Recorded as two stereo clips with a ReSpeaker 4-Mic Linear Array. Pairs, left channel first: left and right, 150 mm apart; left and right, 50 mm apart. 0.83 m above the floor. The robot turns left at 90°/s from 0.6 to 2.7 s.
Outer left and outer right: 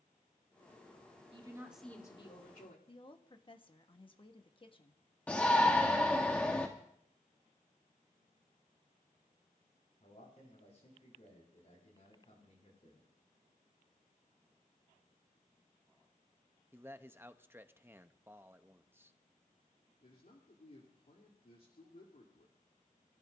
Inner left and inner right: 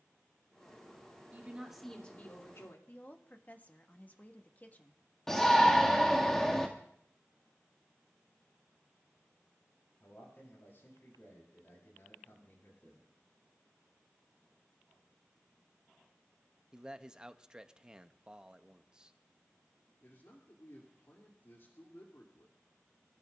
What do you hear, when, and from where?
1.3 s a woman speaking: 140° right, 3 m; by 2.8 s 95° left, 3 m
2.9 s a woman speaking: 35° left (ahead or behind), 1.3 m
5.3 s a shout: 10° left (ahead or behind), 1.0 m
10.0 s a man speaking: 45° left (ahead or behind), 8.5 m
16.7 s a man speaking: 15° right (ahead or behind), 0.8 m
20.0 s a man speaking: 65° left (ahead or behind), 3 m